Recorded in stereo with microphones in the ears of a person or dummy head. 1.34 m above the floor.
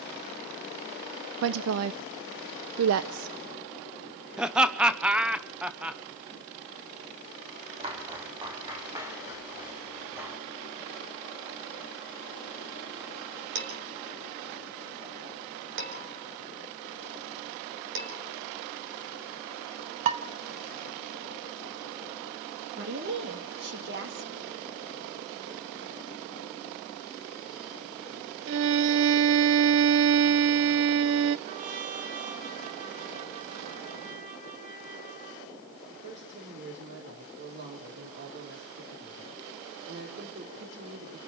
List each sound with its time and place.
1.4 s a woman speaking: 75° right (ahead or behind), 0.5 m
4.4 s laughter: centre (ahead or behind), 0.8 m
7.8 s footsteps: 30° right (ahead or behind), 5 m; by 10.4 s 5° right (ahead or behind), 5 m
13.6 s dishes clattering: 65° right (ahead or behind), 4 m
20.1 s dishes clattering: 35° right (ahead or behind), 0.9 m
22.8 s a woman speaking: 60° right (ahead or behind), 2.5 m
28.5 s a violin: 65° right (ahead or behind), 0.7 m
31.5 s a trumpet: 40° right (ahead or behind), 1.6 m
35.9 s a woman speaking: 60° right (ahead or behind), 4 m